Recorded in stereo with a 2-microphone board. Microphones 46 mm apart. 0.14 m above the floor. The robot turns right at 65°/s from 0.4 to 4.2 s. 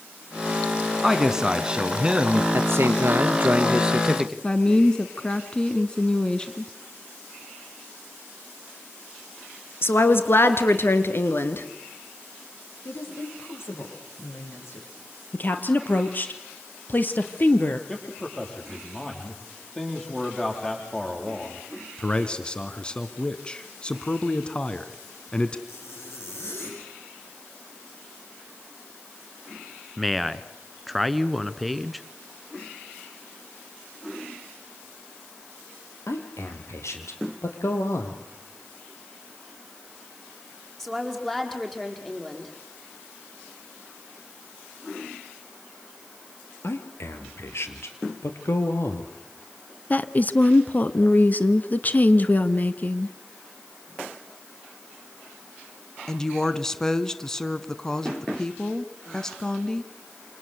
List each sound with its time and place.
1.0 s a woman speaking: 5° right (ahead or behind), 1.6 m; by 2.4 s 20° right (ahead or behind), 1.6 m
2.5 s a man speaking: 105° right, 2.5 m; by 4.3 s straight ahead, 2.5 m
4.4 s a woman speaking: 20° left (ahead or behind), 1.3 m
9.8 s a woman speaking: 55° left (ahead or behind), 2.5 m
12.8 s a woman speaking: 65° left (ahead or behind), 9 m
15.3 s a woman speaking: 40° left (ahead or behind), 3 m
17.9 s a man speaking: 15° left (ahead or behind), 7.5 m
22.0 s a man speaking: 20° left (ahead or behind), 1.5 m
25.7 s a zipper: 70° left (ahead or behind), 10 m
30.0 s a man speaking: centre (ahead or behind), 1.3 m
36.1 s a man speaking: 75° left (ahead or behind), 5 m
40.8 s a woman speaking: 5° left (ahead or behind), 5 m
46.6 s a man speaking: 65° left (ahead or behind), 3.5 m
49.9 s a woman speaking: 35° left (ahead or behind), 1.3 m
56.1 s a woman speaking: 10° left (ahead or behind), 1.5 m